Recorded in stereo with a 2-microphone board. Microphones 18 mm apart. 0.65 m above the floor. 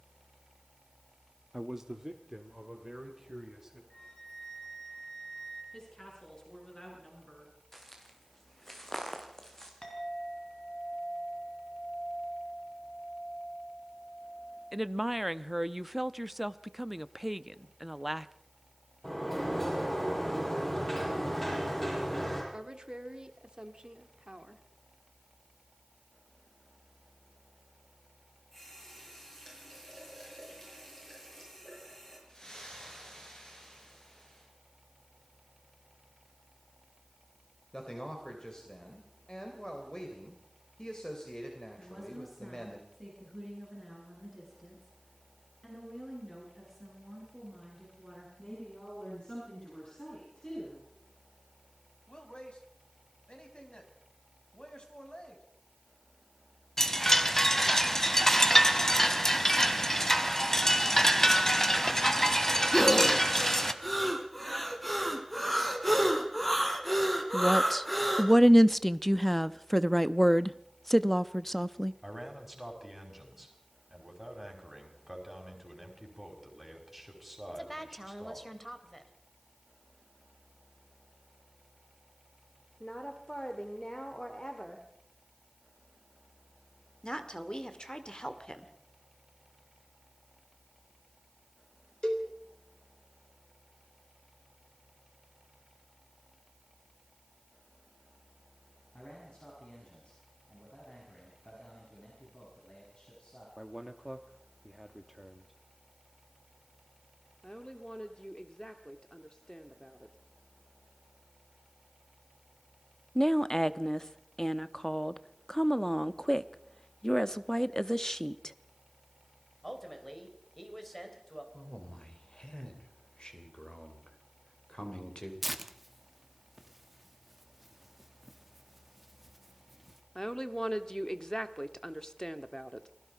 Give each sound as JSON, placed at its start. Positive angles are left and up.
{"t": 1.5, "sound": "a man speaking", "side_deg": -30, "distance_m": 0.9}
{"t": 3.9, "sound": "a flute", "side_deg": 45, "distance_m": 4.5}
{"t": 5.7, "sound": "a woman speaking", "side_deg": 50, "distance_m": 8.0}
{"t": 7.7, "sound": "footsteps", "side_deg": 15, "distance_m": 4.0}
{"t": 9.8, "sound": "a clink", "side_deg": 55, "distance_m": 5.0}
{"t": 14.7, "sound": "a woman speaking", "side_deg": -15, "distance_m": 0.5}
{"t": 19.0, "sound": "a sliding door", "side_deg": 25, "distance_m": 9.5}
{"t": 22.5, "sound": "a woman speaking", "side_deg": -60, "distance_m": 2.0}
{"t": 28.5, "sound": "a running tap", "side_deg": 20, "distance_m": 9.0}
{"t": 32.3, "sound": "a splash", "side_deg": 45, "distance_m": 7.0}
{"t": 37.7, "sound": "a man speaking", "side_deg": 45, "distance_m": 3.0}
{"t": 41.8, "sound": "a woman speaking", "side_deg": -10, "distance_m": 10.0}
{"t": 48.4, "sound": "a woman speaking", "side_deg": 55, "distance_m": 7.5}
{"t": 52.1, "sound": "a man speaking", "side_deg": 75, "distance_m": 4.0}
{"t": 56.8, "sound": "a chime", "side_deg": 30, "distance_m": 1.2}
{"t": 62.7, "sound": "breathing", "side_deg": 15, "distance_m": 2.5}
{"t": 67.3, "sound": "a woman speaking", "side_deg": 20, "distance_m": 0.5}
{"t": 72.0, "sound": "a man speaking", "side_deg": -15, "distance_m": 5.0}
{"t": 77.5, "sound": "a woman speaking", "side_deg": 20, "distance_m": 2.5}
{"t": 82.8, "sound": "a woman speaking", "side_deg": 60, "distance_m": 2.0}
{"t": 87.0, "sound": "a woman speaking", "side_deg": 65, "distance_m": 2.0}
{"t": 92.0, "sound": "a cowbell", "side_deg": 70, "distance_m": 3.0}
{"t": 98.9, "sound": "a man speaking", "side_deg": 80, "distance_m": 7.0}
{"t": 103.6, "sound": "a man speaking", "side_deg": -10, "distance_m": 1.1}
{"t": 107.4, "sound": "a woman speaking", "side_deg": 55, "distance_m": 1.3}
{"t": 113.2, "sound": "a woman speaking", "side_deg": 35, "distance_m": 0.8}
{"t": 119.6, "sound": "a man speaking", "side_deg": 15, "distance_m": 3.5}
{"t": 121.5, "sound": "a man speaking", "side_deg": 70, "distance_m": 3.0}
{"t": 125.4, "sound": "tearing paper", "side_deg": -10, "distance_m": 1.3}
{"t": 130.2, "sound": "a woman speaking", "side_deg": 40, "distance_m": 1.2}